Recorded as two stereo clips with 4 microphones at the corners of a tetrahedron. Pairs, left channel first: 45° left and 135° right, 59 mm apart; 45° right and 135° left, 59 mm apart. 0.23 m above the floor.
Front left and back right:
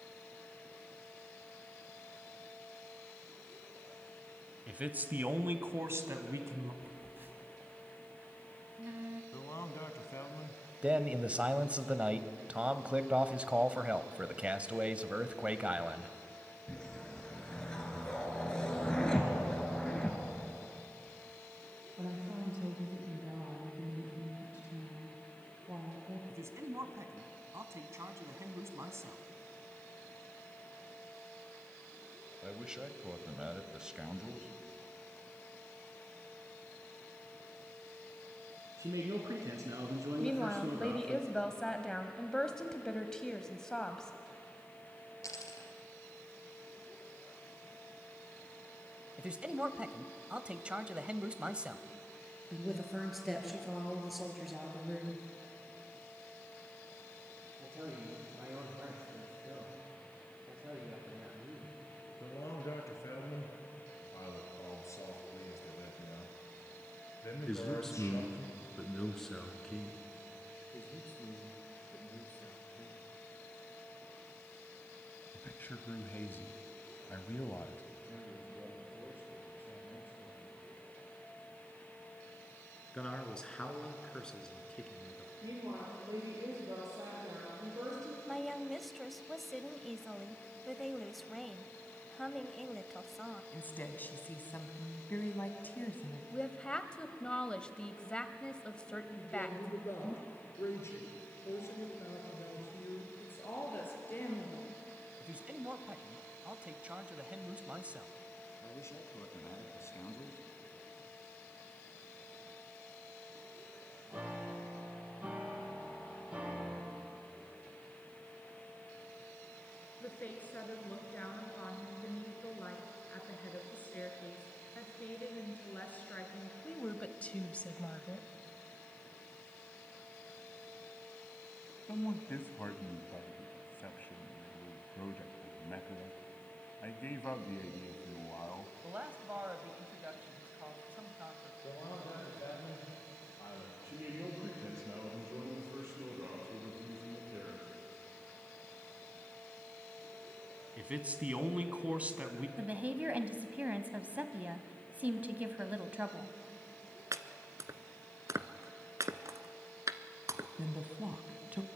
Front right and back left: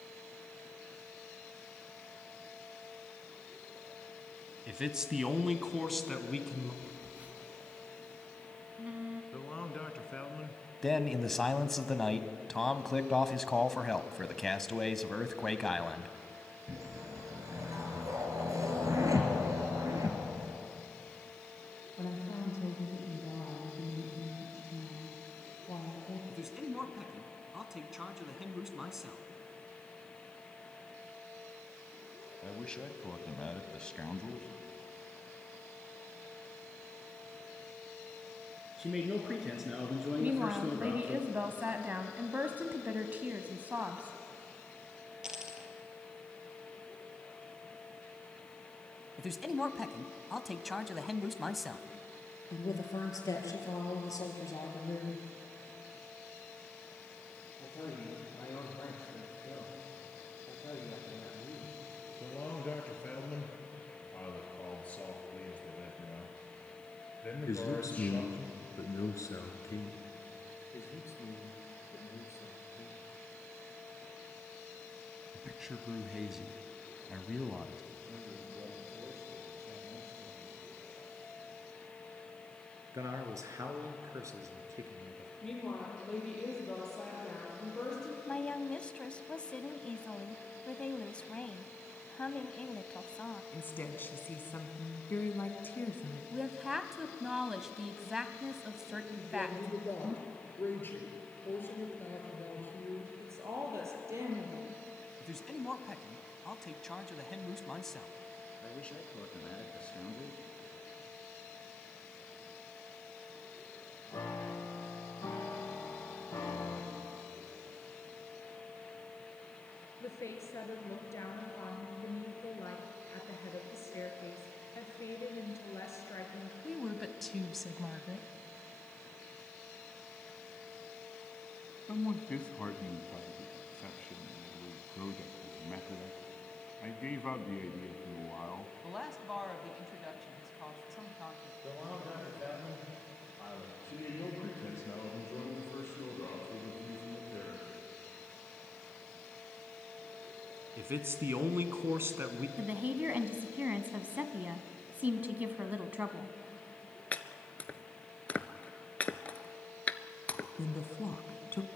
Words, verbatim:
If it's the only course that we can... So long, Doctor Feldman. Then, in the silence of the night, Tom clicked off his call for help for the castaways of Earthquake Island. If there's any more pecking, I'll take charge of the hen roost myself. I wish I'd caught them at it, the scoundrels. She made no pretense now of enjoying the first snowdrop. Meanwhile, Lady Isabel sat down and burst into bitter tears and sobs. If there's any more pecking, I'll take charge of the hen roost myself. And with a firm step, she flung all the soldiers out of the room. I tell you, my own heart's been still. I tell you, I cannot leave. So long, Doctor Feldman. Violet called softly as they let me out. Then the His lips moved, but no sound came. His lips moved, but no sound came. The picture grew hazy. I realized Gunnar was howling curses and kicking me. Meanwhile, Lady Isabel sat down and burst into... My young mistress was sitting easily with a loose rein, humming a little song. Instead, she sees something very like tears in it. We have had to acknowledge the exactness of certain facts. Raging, it's all this damnable. If there's any more pecking, I'll take charge of the hen roost myself. I wish I'd caught them at it, the scoundrels. The face that had looked down upon him beneath the light at the head of the staircase had faded into less striking. We were but two, said Margaret. Somewhat disheartened by the perception of the little project was Methodist, I gave up the idea for a while. The last bar of the introduction has caused some conflict. So long, Doctor Feldman. She made no pretense now of enjoying the first snowdrops with the view from the terrace. If it's the only course that we... The behavior and disappearance of Sepia seemed to give her little trouble. Then the flock took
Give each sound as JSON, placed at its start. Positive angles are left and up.
{"t": 4.7, "sound": "a man speaking", "azimuth_deg": -170, "distance_m": 1.1}
{"t": 6.8, "sound": "a phone buzzing", "azimuth_deg": -170, "distance_m": 1.2}
{"t": 9.3, "sound": "a man speaking", "azimuth_deg": 25, "distance_m": 1.7}
{"t": 10.8, "sound": "a man speaking", "azimuth_deg": -120, "distance_m": 1.0}
{"t": 16.7, "sound": "a whoosh", "azimuth_deg": 125, "distance_m": 3.0}
{"t": 22.0, "sound": "a woman speaking", "azimuth_deg": -85, "distance_m": 9.5}
{"t": 26.3, "sound": "a man speaking", "azimuth_deg": -140, "distance_m": 1.8}
{"t": 32.4, "sound": "a man speaking", "azimuth_deg": -85, "distance_m": 1.3}
{"t": 38.8, "sound": "a man speaking", "azimuth_deg": -140, "distance_m": 2.5}
{"t": 40.2, "sound": "a woman speaking", "azimuth_deg": 115, "distance_m": 1.2}
{"t": 45.2, "sound": "a dropped coin", "azimuth_deg": 60, "distance_m": 2.5}
{"t": 49.2, "sound": "a man speaking", "azimuth_deg": -135, "distance_m": 1.0}
{"t": 52.5, "sound": "a woman speaking", "azimuth_deg": -45, "distance_m": 4.5}
{"t": 57.6, "sound": "a man speaking", "azimuth_deg": -85, "distance_m": 6.5}
{"t": 62.2, "sound": "a man speaking", "azimuth_deg": 25, "distance_m": 4.0}
{"t": 67.5, "sound": "a man speaking", "azimuth_deg": -35, "distance_m": 3.5}
{"t": 70.7, "sound": "a man speaking", "azimuth_deg": -10, "distance_m": 3.5}
{"t": 75.3, "sound": "a man speaking", "azimuth_deg": 60, "distance_m": 1.1}
{"t": 77.9, "sound": "a man speaking", "azimuth_deg": 170, "distance_m": 6.5}
{"t": 82.9, "sound": "a man speaking", "azimuth_deg": 120, "distance_m": 2.5}
{"t": 85.4, "sound": "a woman speaking", "azimuth_deg": -125, "distance_m": 7.0}
{"t": 88.3, "sound": "a woman speaking", "azimuth_deg": -40, "distance_m": 1.0}
{"t": 93.5, "sound": "a woman speaking", "azimuth_deg": 0, "distance_m": 2.0}
{"t": 96.3, "sound": "a woman speaking", "azimuth_deg": 70, "distance_m": 1.0}
{"t": 99.2, "sound": "a woman speaking", "azimuth_deg": 10, "distance_m": 4.5}
{"t": 103.2, "sound": "a woman speaking", "azimuth_deg": 100, "distance_m": 5.0}
{"t": 105.2, "sound": "a man speaking", "azimuth_deg": -120, "distance_m": 1.0}
{"t": 108.6, "sound": "a man speaking", "azimuth_deg": 25, "distance_m": 2.5}
{"t": 114.1, "sound": "a piano", "azimuth_deg": -80, "distance_m": 8.0}
{"t": 120.0, "sound": "a woman speaking", "azimuth_deg": -15, "distance_m": 3.5}
{"t": 126.6, "sound": "a woman speaking", "azimuth_deg": 40, "distance_m": 1.0}
{"t": 131.9, "sound": "a man speaking", "azimuth_deg": 15, "distance_m": 1.3}
{"t": 138.8, "sound": "a woman speaking", "azimuth_deg": -140, "distance_m": 1.3}
{"t": 141.6, "sound": "a man speaking", "azimuth_deg": 60, "distance_m": 7.0}
{"t": 143.8, "sound": "a man speaking", "azimuth_deg": -90, "distance_m": 7.0}
{"t": 150.8, "sound": "a man speaking", "azimuth_deg": 165, "distance_m": 1.5}
{"t": 152.6, "sound": "a woman speaking", "azimuth_deg": 180, "distance_m": 1.3}
{"t": 157.1, "sound": "chopping", "azimuth_deg": -110, "distance_m": 0.9}
{"t": 160.6, "sound": "a woman speaking", "azimuth_deg": -80, "distance_m": 1.5}